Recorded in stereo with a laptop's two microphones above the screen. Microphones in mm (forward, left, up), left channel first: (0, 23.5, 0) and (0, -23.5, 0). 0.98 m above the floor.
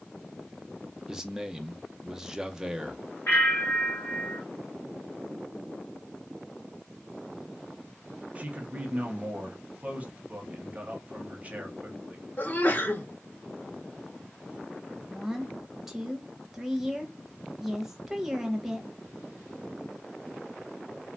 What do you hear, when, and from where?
1.1 s a man speaking: 15° right (ahead or behind), 0.5 m
3.3 s a bell: 50° left (ahead or behind), 2 m
8.3 s a man speaking: 30° right (ahead or behind), 0.7 m
12.4 s a sneeze: 40° left (ahead or behind), 0.7 m
15.1 s a woman speaking: 5° right (ahead or behind), 0.6 m